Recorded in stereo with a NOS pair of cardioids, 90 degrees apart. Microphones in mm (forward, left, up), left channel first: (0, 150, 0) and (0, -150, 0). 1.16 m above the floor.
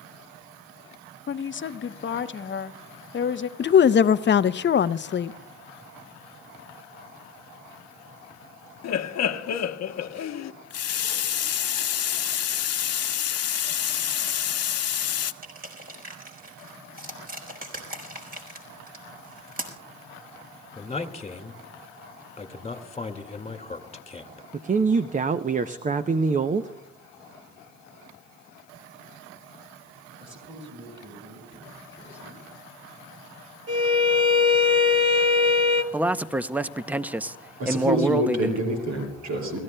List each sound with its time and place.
1.3 s a woman speaking: 40° left, 0.9 m
3.6 s a woman speaking: 35° left, 0.6 m
8.8 s laughter: 65° left, 0.9 m
10.7 s a running tap: 55° left, 0.9 m
15.4 s crushing: 30° right, 4.5 m
20.8 s a man speaking: 20° left, 2 m
24.5 s a man speaking: 25° right, 0.6 m
30.2 s a man speaking: 20° right, 6 m
33.7 s a violin: 50° right, 2.5 m
35.9 s a man speaking: 5° right, 0.6 m
37.6 s a man speaking: 65° right, 7 m